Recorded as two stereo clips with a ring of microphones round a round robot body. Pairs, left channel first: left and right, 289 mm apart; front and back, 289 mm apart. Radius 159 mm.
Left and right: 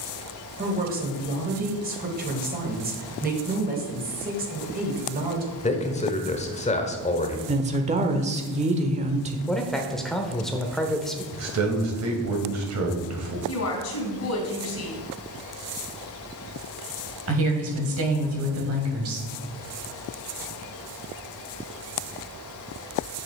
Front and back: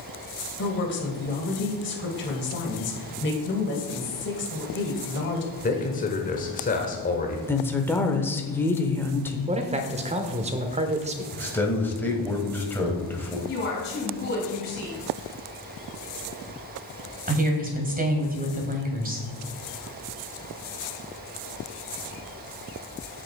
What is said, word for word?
Her works on theology, scripture, and science make no less than six or eight large... They considered their success already. What effect does confidence on the part of the speaker? Extend the state work discharge to... You are too good, you see. I hear he's been staying with you at the Blankers.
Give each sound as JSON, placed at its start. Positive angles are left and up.
{"t": 0.6, "sound": "a woman speaking", "azimuth_deg": -40, "distance_m": 2.5}
{"t": 5.6, "sound": "a man speaking", "azimuth_deg": 40, "distance_m": 1.3}
{"t": 7.5, "sound": "a woman speaking", "azimuth_deg": -70, "distance_m": 1.1}
{"t": 9.5, "sound": "a man speaking", "azimuth_deg": 175, "distance_m": 0.8}
{"t": 11.3, "sound": "a man speaking", "azimuth_deg": -80, "distance_m": 2.0}
{"t": 13.5, "sound": "a woman speaking", "azimuth_deg": 60, "distance_m": 2.5}
{"t": 17.3, "sound": "a woman speaking", "azimuth_deg": -125, "distance_m": 2.0}